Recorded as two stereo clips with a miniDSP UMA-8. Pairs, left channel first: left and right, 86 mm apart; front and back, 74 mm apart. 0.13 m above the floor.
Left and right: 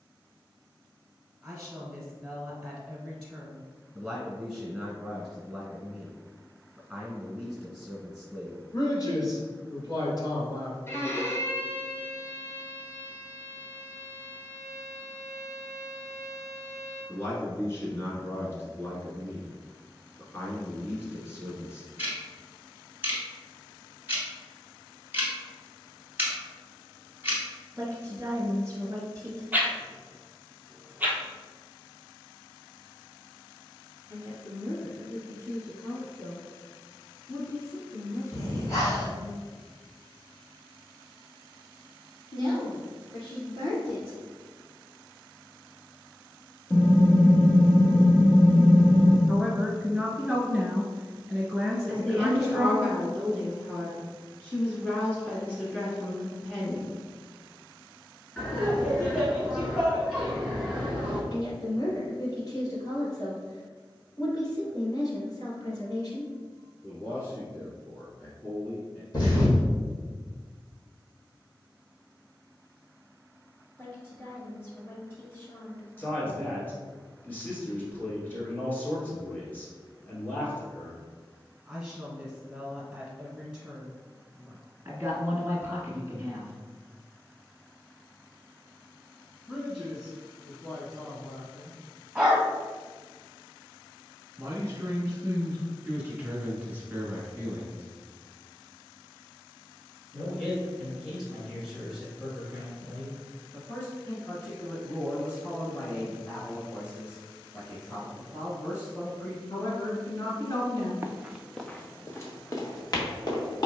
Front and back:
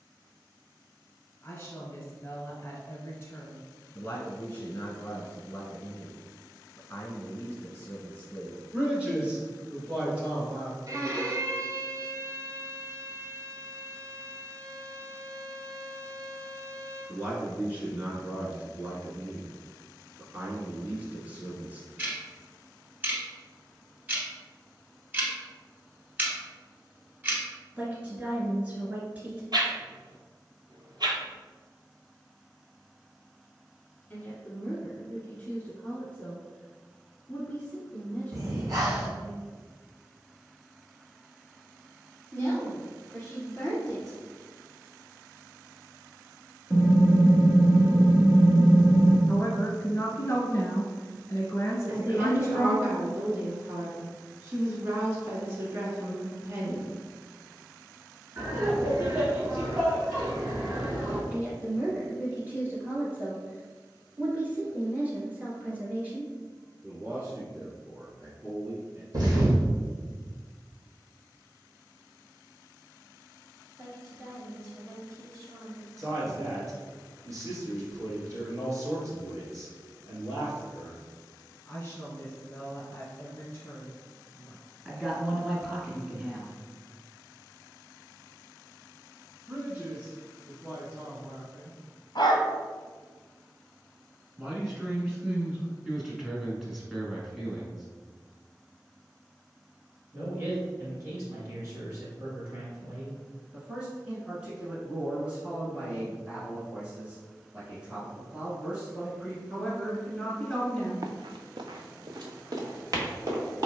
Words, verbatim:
I shall miss Bella at every turn. The life of we should not rise to the life of me. For I am the least of servant slaves. Bridges, replied Tom, laughing. The life of thee should not rise to the life of me, for I am the least of servants. Like to diamonds your white teeth, and yet the murder, if you choose to call it so, would be simply measuring the No, for she burned it. However, it could not be helped now, and a glance at the entered Argyle building, however, she was roused by this address from her companion. And yet the murder, if you choose to call it so, would be simply measuring self-preservation. The lawsuit, therefore, I wholly and like to diamonds your white teeth shone. Besides that, the sisters plagued her in all sorts of ways, and laughed at her. I shall miss Bella at every turn. I've got one in my pocket you can have. Bridges, replied Tom, laughing. Mighty strange things. He was determined to spare my feelings. No hit in the case, my dear sir, said Burger triumphantly. The first inarticulate roar was followed by a babble of voices, like a tropical cloud burst from a creek. However, it could not be helped now.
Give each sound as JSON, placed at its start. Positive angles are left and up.
{"t": 1.4, "sound": "a woman speaking", "azimuth_deg": -15, "distance_m": 1.2}
{"t": 4.0, "sound": "a man speaking", "azimuth_deg": -10, "distance_m": 1.8}
{"t": 8.7, "sound": "a man speaking", "azimuth_deg": 105, "distance_m": 1.7}
{"t": 10.9, "sound": "a violin", "azimuth_deg": 150, "distance_m": 0.6}
{"t": 17.1, "sound": "a man speaking", "azimuth_deg": 130, "distance_m": 1.2}
{"t": 22.0, "sound": "ticking", "azimuth_deg": -140, "distance_m": 1.2}
{"t": 27.8, "sound": "a woman speaking", "azimuth_deg": -120, "distance_m": 1.8}
{"t": 29.5, "sound": "a whoosh", "azimuth_deg": -160, "distance_m": 0.8}
{"t": 34.1, "sound": "a woman speaking", "azimuth_deg": 60, "distance_m": 1.3}
{"t": 38.3, "sound": "breathing", "azimuth_deg": 145, "distance_m": 1.7}
{"t": 42.3, "sound": "a woman speaking", "azimuth_deg": 130, "distance_m": 2.0}
{"t": 46.7, "sound": "typing on a keyboard", "azimuth_deg": 145, "distance_m": 1.5}
{"t": 49.3, "sound": "a woman speaking", "azimuth_deg": -15, "distance_m": 1.8}
{"t": 51.9, "sound": "a woman speaking", "azimuth_deg": 155, "distance_m": 1.3}
{"t": 58.4, "sound": "laughter", "azimuth_deg": 160, "distance_m": 1.4}
{"t": 61.3, "sound": "a woman speaking", "azimuth_deg": 120, "distance_m": 1.8}
{"t": 66.8, "sound": "a man speaking", "azimuth_deg": 145, "distance_m": 1.4}
{"t": 69.1, "sound": "a thud", "azimuth_deg": 140, "distance_m": 1.9}
{"t": 73.8, "sound": "a woman speaking", "azimuth_deg": 145, "distance_m": 1.7}
{"t": 76.0, "sound": "a man speaking", "azimuth_deg": 155, "distance_m": 1.7}
{"t": 81.7, "sound": "a woman speaking", "azimuth_deg": -15, "distance_m": 1.6}
{"t": 84.8, "sound": "a man speaking", "azimuth_deg": -100, "distance_m": 1.2}
{"t": 89.5, "sound": "a man speaking", "azimuth_deg": 180, "distance_m": 1.1}
{"t": 92.2, "sound": "a dog barking", "azimuth_deg": -10, "distance_m": 0.9}
{"t": 94.4, "sound": "a man speaking", "azimuth_deg": -110, "distance_m": 1.2}
{"t": 95.8, "sound": "a man speaking", "azimuth_deg": -100, "distance_m": 1.1}
{"t": 100.1, "sound": "a man speaking", "azimuth_deg": 165, "distance_m": 1.8}
{"t": 103.5, "sound": "a man speaking", "azimuth_deg": 120, "distance_m": 1.2}
{"t": 109.5, "sound": "a woman speaking", "azimuth_deg": 95, "distance_m": 1.8}
{"t": 111.0, "sound": "running footsteps", "azimuth_deg": -150, "distance_m": 0.5}